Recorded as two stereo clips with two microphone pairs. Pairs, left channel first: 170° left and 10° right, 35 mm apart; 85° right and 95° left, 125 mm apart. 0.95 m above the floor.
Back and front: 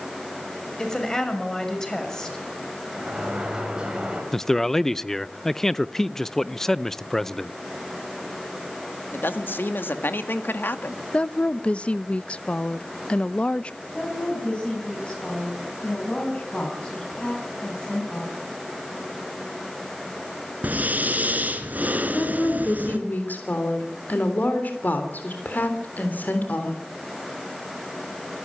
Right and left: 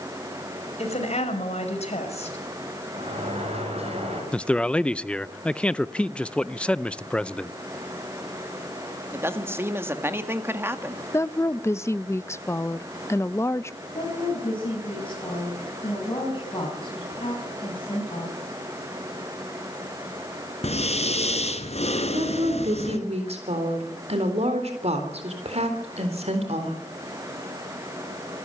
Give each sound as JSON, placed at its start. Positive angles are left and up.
{"t": 0.8, "sound": "a woman speaking", "azimuth_deg": -115, "distance_m": 5.5}
{"t": 2.9, "sound": "a sliding door", "azimuth_deg": 60, "distance_m": 6.0}
{"t": 4.3, "sound": "a man speaking", "azimuth_deg": -145, "distance_m": 0.6}
{"t": 9.1, "sound": "a man speaking", "azimuth_deg": 170, "distance_m": 1.9}
{"t": 11.1, "sound": "a woman speaking", "azimuth_deg": -145, "distance_m": 0.7}
{"t": 13.9, "sound": "a woman speaking", "azimuth_deg": -130, "distance_m": 6.5}
{"t": 20.6, "sound": "breathing", "azimuth_deg": -50, "distance_m": 2.5}
{"t": 22.1, "sound": "a woman speaking", "azimuth_deg": 135, "distance_m": 3.5}